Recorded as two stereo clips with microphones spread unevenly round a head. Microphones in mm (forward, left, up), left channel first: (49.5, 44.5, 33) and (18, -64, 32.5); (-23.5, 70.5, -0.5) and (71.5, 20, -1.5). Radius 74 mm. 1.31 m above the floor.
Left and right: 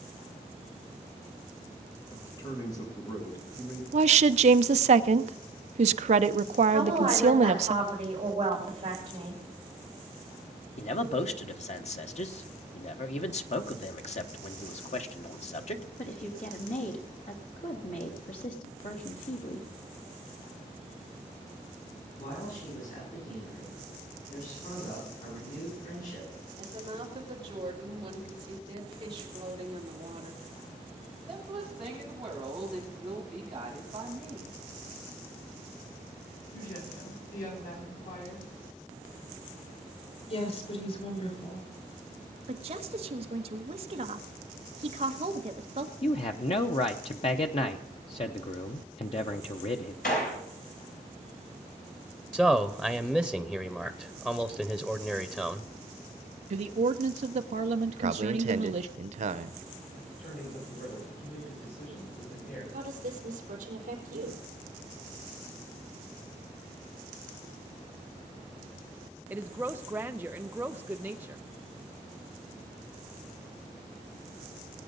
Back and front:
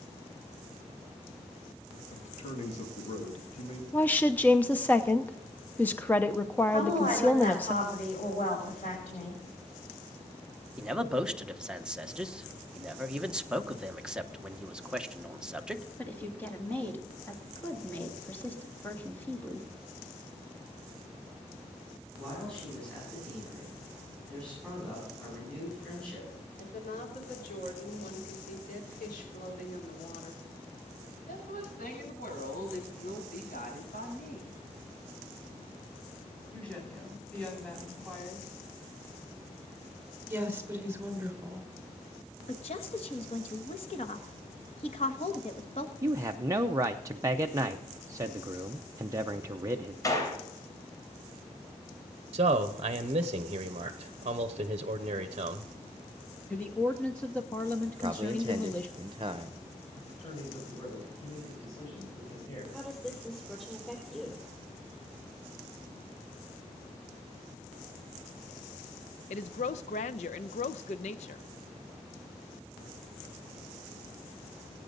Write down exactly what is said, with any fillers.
Turnings of the road. Why should James the Second, whose credit required the concealment of poverty or wealth affect me? He never boasted of his ancestors. He never even spoke of them except when he was questioned on the subject. But if you get a maid, a good maid, persisted Bertram feebly. While she was at the deanery, there sprung up a renewed friendship. At the mouth of the Jordan, one could see dead fish floating in the water. Let us think of the world if it will be guided by me. Eugenia, the young man inquired. Yes, but he's wonderful. But just as she was going to whisk it off, he caught hold of it with both. You have no right to beg at night, said the groom, endeavoring to rid him. So, I am missing, he remarked, almost in his ordinary tone. To the ordinance of the Parliament concerning demolition. In time. At the turnings of the road, he made his decisions with an air. How does this misfortune affect you? It is gross grandeur and gross good nature.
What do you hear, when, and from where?
2.1 s a man speaking: 135° left, 2 m
3.9 s a woman speaking: 130° right, 0.6 m
6.7 s a woman speaking: 165° right, 5.5 m
10.8 s a man speaking: 55° left, 1.2 m
16.0 s a woman speaking: 80° left, 2.5 m
22.2 s a man speaking: 70° left, 9 m
26.6 s a woman speaking: 165° right, 3 m
31.3 s a woman speaking: 175° left, 7 m
36.5 s a woman speaking: 75° left, 9.5 m
40.3 s a woman speaking: 45° left, 4.5 m
42.5 s a woman speaking: 155° right, 1.2 m
46.0 s a man speaking: 35° left, 0.6 m
50.0 s a gunshot: 95° left, 4 m
52.3 s a man speaking: 10° right, 0.8 m
56.5 s a man speaking: 130° right, 0.5 m
57.9 s a man speaking: 90° right, 0.8 m
60.0 s a man speaking: 95° left, 5.5 m
62.7 s a woman speaking: 120° right, 4.5 m
69.3 s a woman speaking: 175° left, 0.5 m